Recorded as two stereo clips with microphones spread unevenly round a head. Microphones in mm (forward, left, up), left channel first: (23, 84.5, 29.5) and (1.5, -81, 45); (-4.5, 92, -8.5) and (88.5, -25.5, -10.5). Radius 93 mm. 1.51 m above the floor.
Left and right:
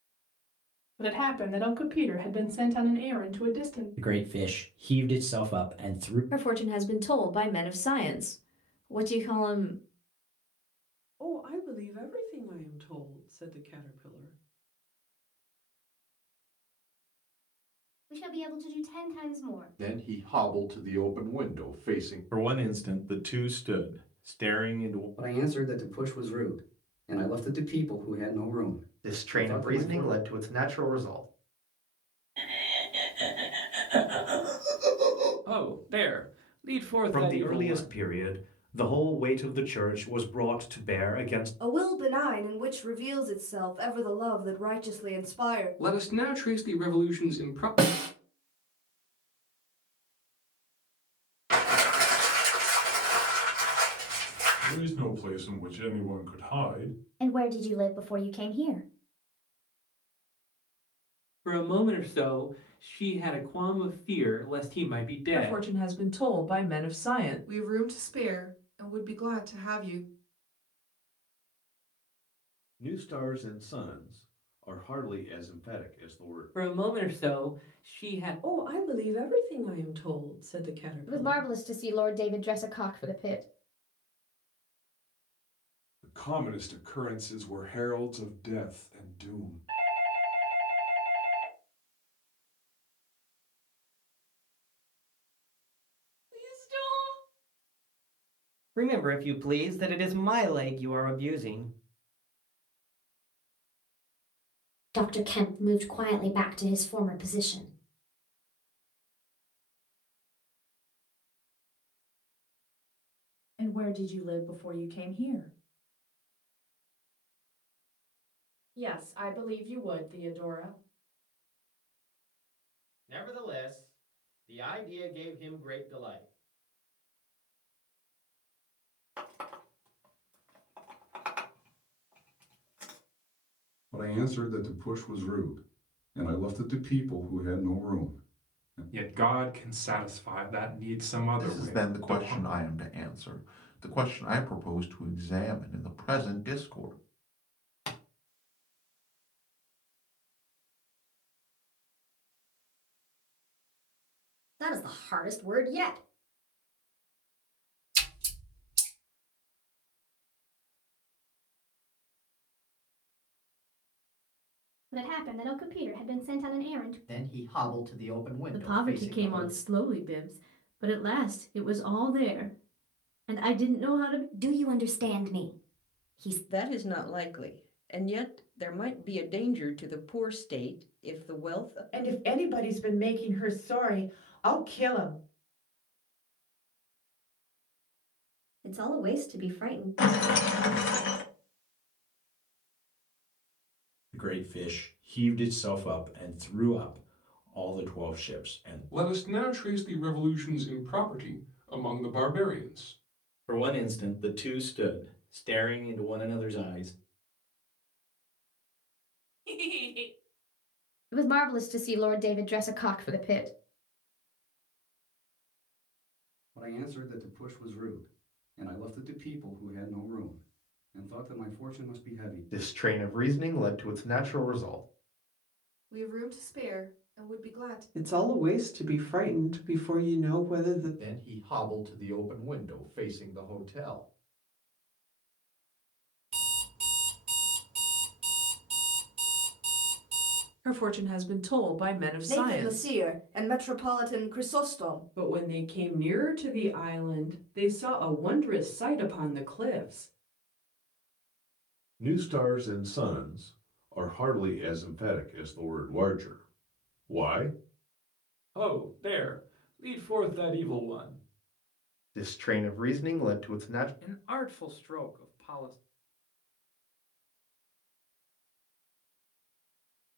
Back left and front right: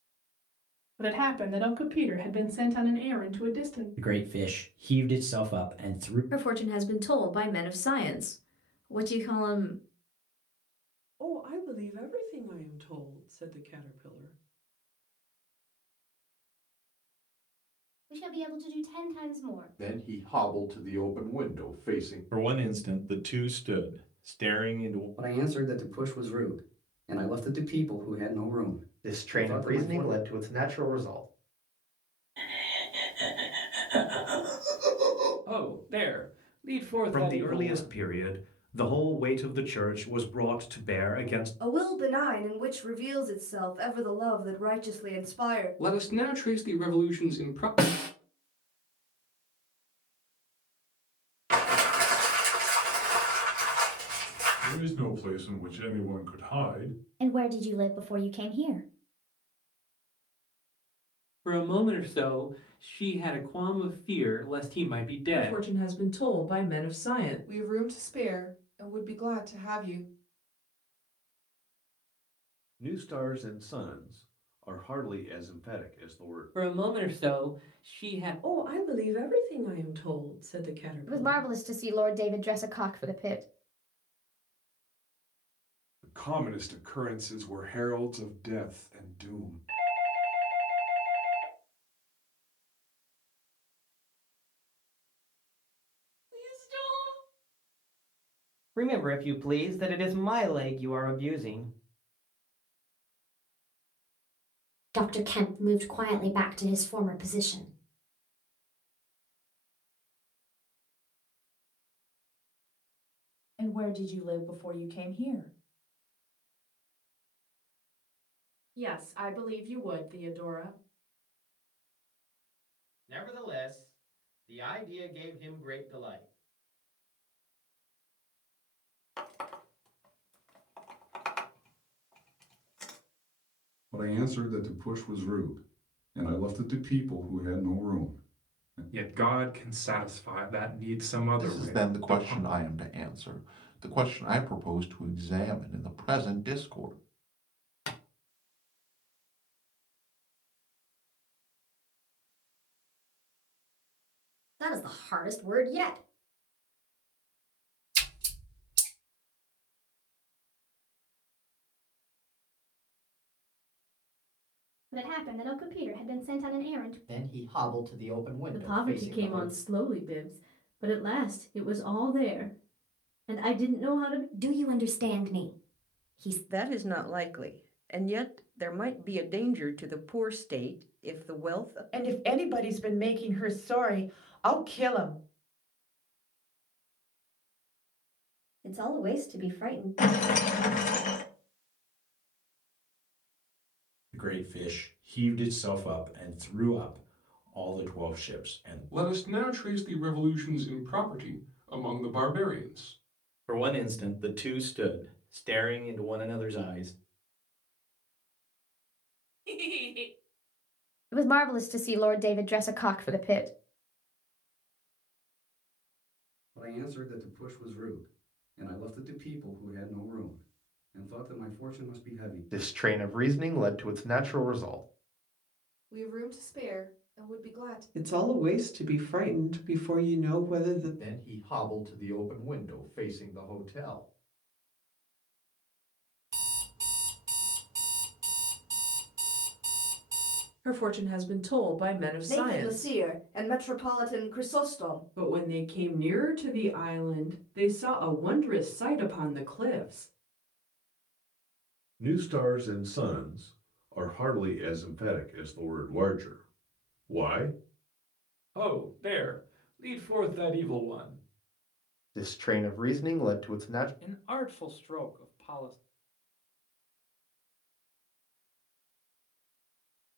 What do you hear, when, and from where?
1.0 s a woman speaking: 25° left, 1.2 m; by 3.9 s 75° right, 1.6 m
4.0 s a man speaking: 40° right, 0.5 m
6.3 s a woman speaking: 135° left, 0.6 m
11.2 s a woman speaking: 15° right, 1.1 m
18.1 s a woman speaking: 5° left, 1.6 m
19.8 s a man speaking: 150° right, 0.8 m
22.3 s a man speaking: 15° right, 0.7 m
25.2 s a man speaking: 15° left, 1.4 m
29.0 s a man speaking: 95° right, 1.0 m
32.4 s laughter: 55° right, 1.5 m
35.5 s a man speaking: 100° right, 0.7 m
37.1 s a man speaking: 125° left, 0.7 m
41.6 s a woman speaking: 35° right, 0.9 m
45.8 s a man speaking: 90° left, 0.8 m
47.8 s a snare drum: 145° right, 1.3 m
51.5 s crushing: 70° right, 1.2 m
54.6 s a man speaking: 65° right, 1.7 m
57.2 s a woman speaking: straight ahead, 0.5 m
61.5 s a man speaking: 70° left, 0.9 m
65.3 s a woman speaking: 175° left, 0.7 m
67.5 s a woman speaking: 110° right, 1.0 m
72.8 s a man speaking: 35° left, 0.6 m
76.5 s a man speaking: 5° left, 1.0 m
78.4 s a woman speaking: 35° right, 1.3 m
81.1 s a woman speaking: 15° left, 0.5 m
86.0 s a man speaking: 30° left, 0.8 m
89.7 s a doorbell: 40° right, 1.6 m
96.3 s crying: 60° right, 1.0 m
98.8 s a man speaking: 135° right, 0.5 m
104.9 s a woman speaking: 20° left, 1.2 m
113.6 s a woman speaking: 70° left, 1.1 m
118.8 s a woman speaking: 40° right, 1.4 m
123.1 s a man speaking: 55° right, 1.7 m
129.2 s a running tap: 150° right, 0.5 m
133.9 s a man speaking: 10° left, 1.8 m
138.9 s a man speaking: 55° right, 1.1 m
141.4 s a man speaking: 5° left, 0.8 m
147.9 s tapping: 140° left, 0.6 m
154.6 s a woman speaking: 60° right, 0.7 m
157.9 s a splash: 65° right, 1.6 m
164.9 s a woman speaking: 75° right, 0.5 m
167.1 s a man speaking: 5° left, 1.6 m
168.5 s a woman speaking: 120° right, 0.5 m
174.3 s a woman speaking: 70° right, 0.8 m
176.5 s a woman speaking: 25° left, 0.5 m
181.9 s a woman speaking: 35° left, 1.1 m
188.6 s a woman speaking: 105° right, 1.1 m
190.0 s a rattle: 90° left, 0.5 m
194.1 s a man speaking: 10° left, 1.6 m
198.9 s a man speaking: 5° right, 1.5 m
203.5 s a man speaking: 25° left, 1.1 m
209.5 s a giggle: 35° right, 1.4 m
211.1 s a woman speaking: 55° left, 0.5 m
216.6 s a man speaking: 55° right, 1.6 m
222.5 s a man speaking: 30° left, 0.9 m
225.9 s a woman speaking: 120° right, 1.1 m
227.9 s a woman speaking: 20° right, 1.2 m
231.0 s a man speaking: 155° right, 0.9 m
236.3 s an alarm clock: 105° right, 0.8 m
240.7 s a woman speaking: 90° right, 0.6 m
242.3 s a woman speaking: 160° right, 0.6 m
245.2 s a woman speaking: 65° right, 1.0 m
252.0 s a man speaking: 45° right, 0.8 m
258.6 s a man speaking: 40° right, 1.3 m
262.1 s a man speaking: 65° left, 0.7 m
264.0 s a man speaking: 75° left, 0.7 m